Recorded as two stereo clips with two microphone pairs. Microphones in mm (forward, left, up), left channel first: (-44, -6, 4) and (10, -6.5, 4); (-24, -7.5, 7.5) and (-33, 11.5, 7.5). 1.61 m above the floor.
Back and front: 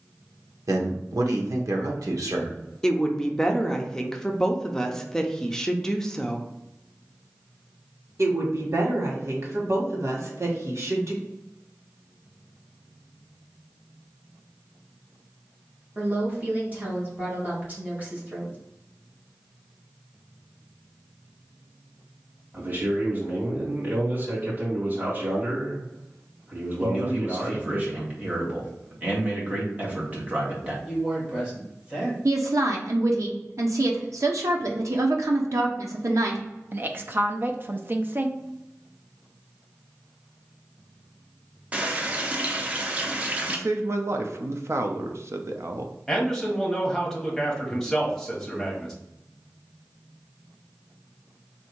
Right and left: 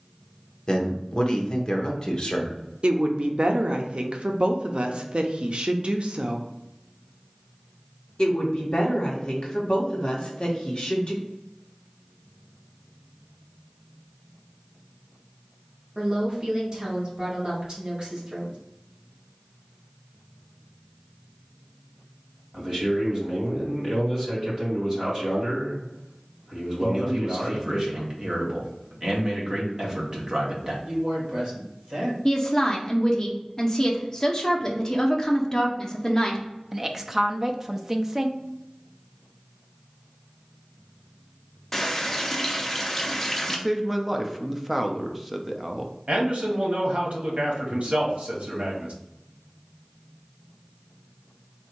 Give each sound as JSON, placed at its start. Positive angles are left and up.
{"t": 0.7, "sound": "a man speaking", "azimuth_deg": -10, "distance_m": 0.9}
{"t": 2.8, "sound": "a woman speaking", "azimuth_deg": 105, "distance_m": 0.6}
{"t": 8.2, "sound": "a woman speaking", "azimuth_deg": -25, "distance_m": 1.4}
{"t": 15.9, "sound": "a woman speaking", "azimuth_deg": 60, "distance_m": 1.9}
{"t": 22.5, "sound": "a man speaking", "azimuth_deg": 55, "distance_m": 2.0}
{"t": 26.8, "sound": "a man speaking", "azimuth_deg": 60, "distance_m": 1.5}
{"t": 30.9, "sound": "a man speaking", "azimuth_deg": 70, "distance_m": 2.0}
{"t": 32.2, "sound": "a woman speaking", "azimuth_deg": 0, "distance_m": 0.7}
{"t": 36.7, "sound": "a woman speaking", "azimuth_deg": 50, "distance_m": 0.5}
{"t": 41.7, "sound": "a running tap", "azimuth_deg": -5, "distance_m": 0.6}
{"t": 43.5, "sound": "a man speaking", "azimuth_deg": 35, "distance_m": 0.6}
{"t": 46.1, "sound": "a man speaking", "azimuth_deg": 95, "distance_m": 1.3}